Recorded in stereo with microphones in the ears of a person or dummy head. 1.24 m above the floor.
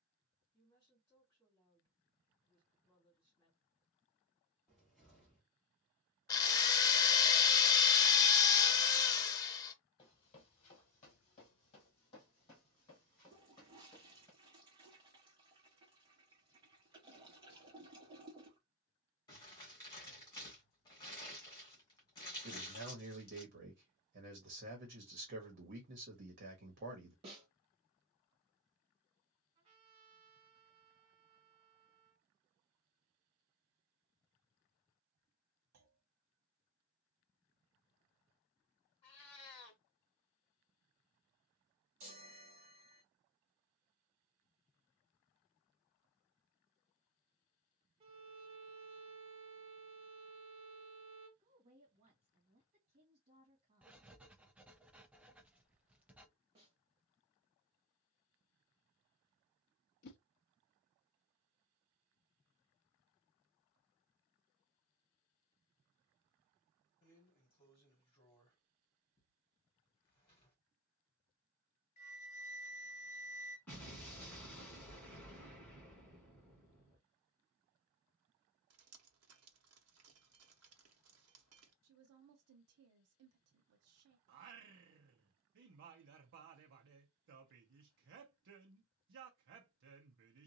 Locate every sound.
0.5 s a woman speaking: 25° left (ahead or behind), 2.5 m
4.7 s a cupboard door: 5° left (ahead or behind), 1.9 m
6.3 s a drill: 20° left (ahead or behind), 0.6 m
10.0 s running footsteps: 30° left (ahead or behind), 1.4 m; by 14.3 s 25° left (ahead or behind), 3 m
13.3 s a toilet flushing: 25° right (ahead or behind), 1.3 m
19.3 s crumpling: 25° left (ahead or behind), 2 m
22.4 s a man speaking: 40° right (ahead or behind), 1.3 m
27.2 s a snare drum: 30° right (ahead or behind), 1.6 m
29.6 s a trumpet: 25° right (ahead or behind), 1.8 m
35.7 s a clunk: 45° right (ahead or behind), 1.4 m
39.0 s a cat meowing: 35° left (ahead or behind), 1.1 m
42.0 s a chime: 35° right (ahead or behind), 1.3 m
48.0 s a violin: 25° right (ahead or behind), 0.8 m
51.4 s a woman speaking: 30° right (ahead or behind), 1.8 m
53.8 s writing: centre (ahead or behind), 0.5 m
56.5 s a snare drum: 25° right (ahead or behind), 1.7 m
60.0 s a whoosh: 50° left (ahead or behind), 0.5 m
67.0 s a drawer: 30° left (ahead or behind), 1.9 m
72.0 s a flute: 45° left (ahead or behind), 1.0 m
73.7 s an explosion: 10° left (ahead or behind), 2 m
78.7 s dripping: 75° right (ahead or behind), 0.9 m
81.8 s a woman speaking: 85° right, 0.7 m
84.3 s singing: 55° right (ahead or behind), 0.8 m